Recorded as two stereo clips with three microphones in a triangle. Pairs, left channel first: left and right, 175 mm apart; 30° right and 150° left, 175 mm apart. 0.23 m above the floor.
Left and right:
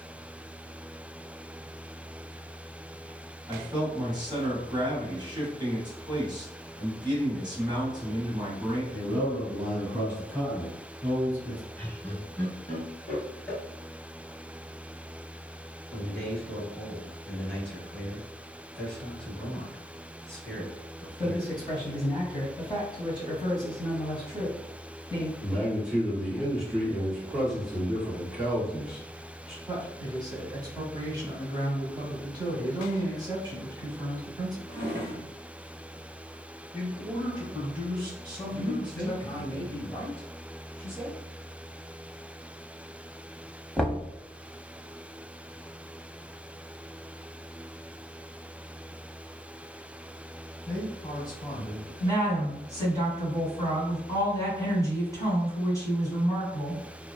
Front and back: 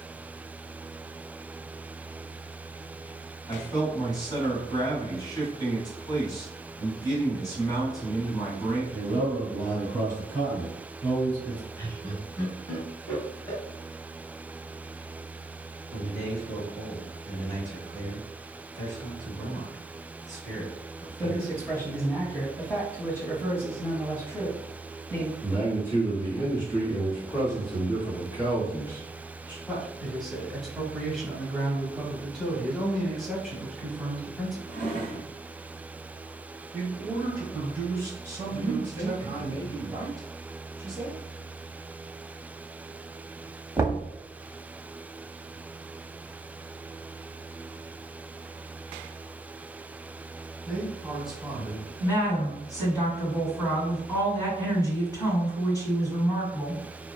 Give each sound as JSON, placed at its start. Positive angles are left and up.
{"t": 3.5, "sound": "a man speaking", "azimuth_deg": -65, "distance_m": 1.3}
{"t": 8.9, "sound": "a man speaking", "azimuth_deg": -155, "distance_m": 1.6}
{"t": 11.8, "sound": "laughter", "azimuth_deg": 20, "distance_m": 1.1}
{"t": 15.9, "sound": "a man speaking", "azimuth_deg": 10, "distance_m": 1.1}
{"t": 21.2, "sound": "a man speaking", "azimuth_deg": 40, "distance_m": 1.9}
{"t": 25.4, "sound": "a man speaking", "azimuth_deg": -5, "distance_m": 1.8}
{"t": 29.7, "sound": "a man speaking", "azimuth_deg": -120, "distance_m": 1.0}
{"t": 34.7, "sound": "a drawer", "azimuth_deg": -75, "distance_m": 0.8}
{"t": 36.7, "sound": "a man speaking", "azimuth_deg": -160, "distance_m": 1.4}
{"t": 38.5, "sound": "a man speaking", "azimuth_deg": 135, "distance_m": 1.0}
{"t": 43.8, "sound": "knocking", "azimuth_deg": 165, "distance_m": 0.6}
{"t": 50.7, "sound": "a man speaking", "azimuth_deg": 70, "distance_m": 1.0}
{"t": 52.0, "sound": "a woman speaking", "azimuth_deg": 30, "distance_m": 2.0}